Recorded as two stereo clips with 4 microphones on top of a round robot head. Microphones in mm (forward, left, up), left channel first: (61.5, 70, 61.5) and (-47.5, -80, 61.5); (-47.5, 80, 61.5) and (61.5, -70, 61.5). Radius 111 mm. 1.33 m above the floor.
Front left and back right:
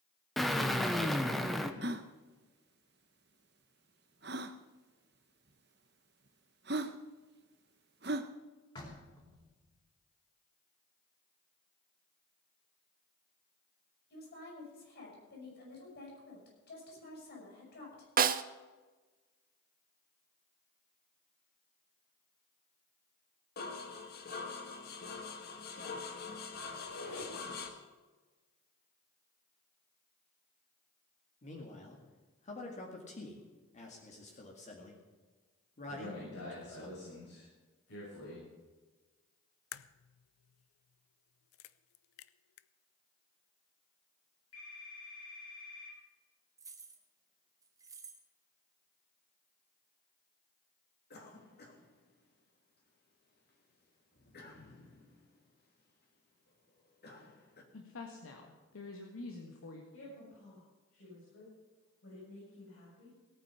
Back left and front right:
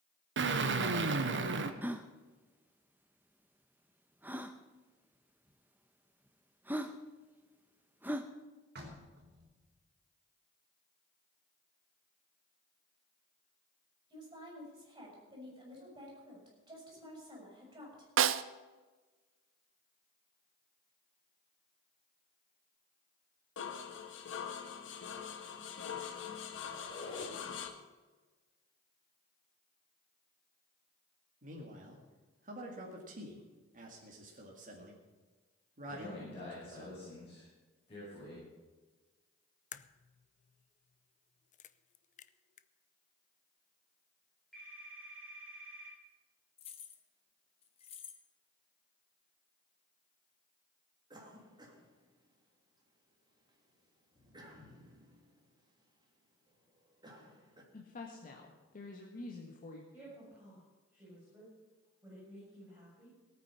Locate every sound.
0.4 s a drill: 35° right, 1.2 m
1.8 s a gasp: 130° right, 0.6 m
8.8 s knocking: 15° right, 4 m
14.1 s a woman speaking: 15° left, 8 m
18.2 s a snare drum: 80° right, 0.6 m
23.6 s dishes clattering: 100° left, 1.4 m
26.7 s a squeak: 60° left, 3.5 m
31.4 s a man speaking: straight ahead, 2 m
35.9 s a man speaking: 65° left, 7.5 m
39.7 s a crack: 70° left, 0.5 m
44.5 s a phone ringing: 40° left, 8.5 m
46.6 s keys jangling: 170° left, 0.6 m
51.1 s a cough: 15° left, 3 m
57.7 s a woman speaking: 75° left, 1.7 m
59.9 s a woman speaking: 25° left, 7 m